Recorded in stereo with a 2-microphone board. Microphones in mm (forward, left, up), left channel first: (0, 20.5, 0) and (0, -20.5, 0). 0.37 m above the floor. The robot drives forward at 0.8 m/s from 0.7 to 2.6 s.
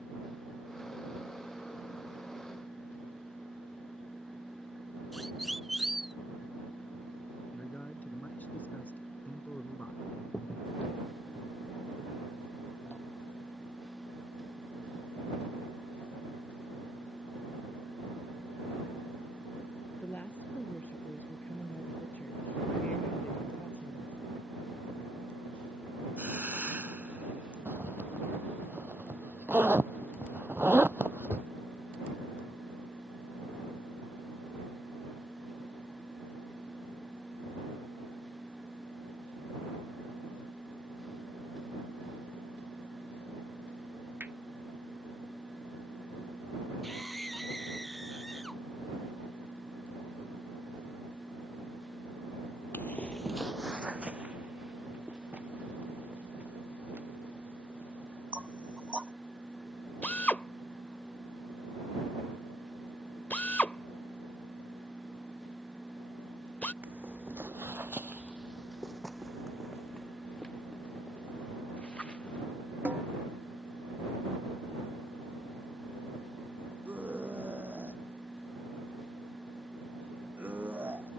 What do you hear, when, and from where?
5.1 s a siren: centre (ahead or behind); by 6.1 s 5° right (ahead or behind)
7.5 s a man speaking: 45° left (ahead or behind)
10.2 s a crack: 35° left (ahead or behind)
20.0 s a woman speaking: 40° left (ahead or behind)
26.2 s a hiss: 40° right (ahead or behind)
27.6 s a zipper: 55° right (ahead or behind)
44.2 s hammering: 45° right (ahead or behind)
46.8 s a scream: 15° left (ahead or behind)
52.7 s footsteps: 65° left (ahead or behind); by 58.2 s 45° right (ahead or behind)
58.3 s knocking: 25° right (ahead or behind)
60.0 s a drill: 40° left (ahead or behind)
66.8 s footsteps: 65° right (ahead or behind); by 72.5 s 25° left (ahead or behind)
72.8 s a snare drum: 45° right (ahead or behind)
76.8 s a scream: 65° right (ahead or behind)